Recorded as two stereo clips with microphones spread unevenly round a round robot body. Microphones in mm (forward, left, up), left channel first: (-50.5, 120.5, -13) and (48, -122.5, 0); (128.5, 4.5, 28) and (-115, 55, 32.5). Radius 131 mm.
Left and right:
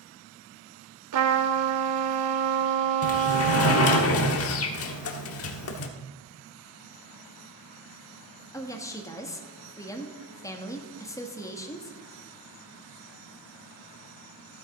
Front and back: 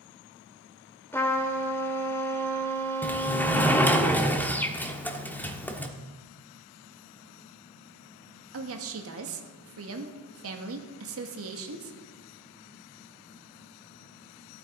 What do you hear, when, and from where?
1.1 s a trumpet: 95° right, 1.0 m
3.0 s a sliding door: 70° left, 1.1 m
8.5 s a woman speaking: 175° right, 1.5 m